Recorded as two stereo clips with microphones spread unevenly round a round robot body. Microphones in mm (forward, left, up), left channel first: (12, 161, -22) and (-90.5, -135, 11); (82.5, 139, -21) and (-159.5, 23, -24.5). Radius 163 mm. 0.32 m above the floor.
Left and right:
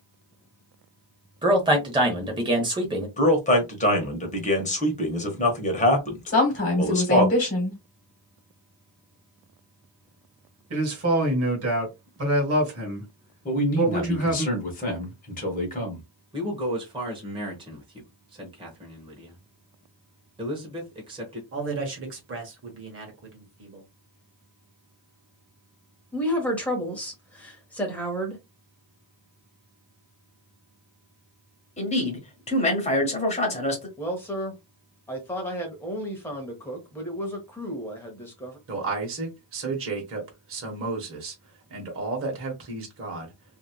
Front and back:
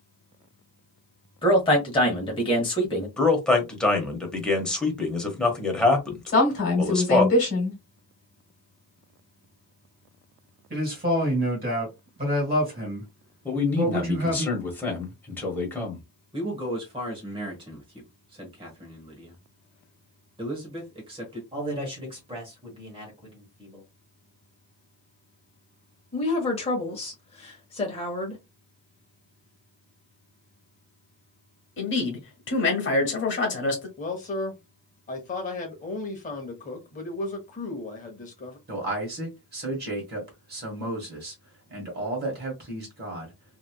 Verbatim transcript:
Burl thanked Diamond and began sweeping. Burl thanked Diamond and began sweeping as if nothing had happened. Sometimes it was ambition. It is folly, no doubt, but I love him. Well, we need what not be concerned have... with them until they come. We will go as far as Meryton with you, said Catherine and Lydia. Elizabeth accepted. All that I should express would be inadequate and feeble. We have our troubles, said Howard. Indeed, two men fired several shots at us. Well, sir, I thought I had only found a cook, but it was a crew I had discovered. So Isaac, so Jacob, so Moses, and all that have pleased God,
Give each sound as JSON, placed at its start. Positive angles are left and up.
{"t": 1.4, "sound": "a man speaking", "azimuth_deg": -35, "distance_m": 0.9}
{"t": 3.2, "sound": "a man speaking", "azimuth_deg": 110, "distance_m": 1.2}
{"t": 6.3, "sound": "a woman speaking", "azimuth_deg": 30, "distance_m": 1.7}
{"t": 10.7, "sound": "a man speaking", "azimuth_deg": -125, "distance_m": 1.8}
{"t": 13.4, "sound": "a man speaking", "azimuth_deg": 105, "distance_m": 1.4}
{"t": 16.3, "sound": "a man speaking", "azimuth_deg": -170, "distance_m": 1.1}
{"t": 21.5, "sound": "a man speaking", "azimuth_deg": -105, "distance_m": 1.5}
{"t": 26.1, "sound": "a woman speaking", "azimuth_deg": 15, "distance_m": 1.0}
{"t": 31.8, "sound": "a man speaking", "azimuth_deg": 20, "distance_m": 1.3}
{"t": 34.0, "sound": "a man speaking", "azimuth_deg": 10, "distance_m": 0.9}
{"t": 38.7, "sound": "a man speaking", "azimuth_deg": -135, "distance_m": 1.2}